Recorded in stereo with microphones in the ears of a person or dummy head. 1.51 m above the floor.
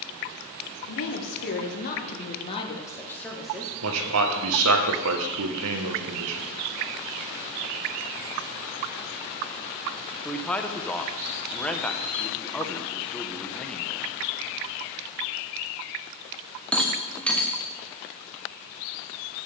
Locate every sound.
0.9 s a woman speaking: 80° left, 1.8 m; by 3.7 s centre (ahead or behind), 1.6 m
3.8 s a man speaking: 80° right, 1.2 m
10.2 s a man speaking: 5° left (ahead or behind), 0.8 m
16.7 s a rattle: 5° left (ahead or behind), 0.8 m